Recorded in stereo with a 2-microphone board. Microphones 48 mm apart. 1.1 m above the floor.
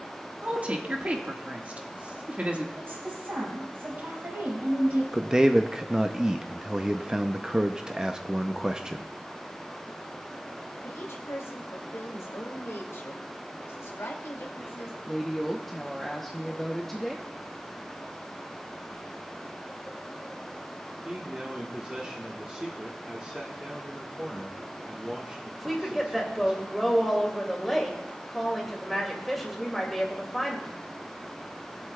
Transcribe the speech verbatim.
I'll take your paper, for instance, if it isn't... It's the sun, so talk to me, and then you... But David could not eat until he had found the courage to ask one question. Each person fulfilling his own nature. Striking differences. Lady Oldtower asked me about it today. Being now in possession of the secret, I sat down in the corner and watched the... If we could get that boat and row all over the lake, calling to the magic fishes, we might be able to find them.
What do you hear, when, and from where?
0.4 s a woman speaking: 30° right (ahead or behind), 1.6 m
2.8 s a woman speaking: 50° right (ahead or behind), 5.5 m
5.1 s a man speaking: 15° right (ahead or behind), 0.5 m
10.8 s a woman speaking: 65° left (ahead or behind), 2.5 m
15.1 s a woman speaking: 5° left (ahead or behind), 0.7 m
21.1 s a man speaking: 25° right (ahead or behind), 1.3 m
25.6 s a woman speaking: centre (ahead or behind), 2.0 m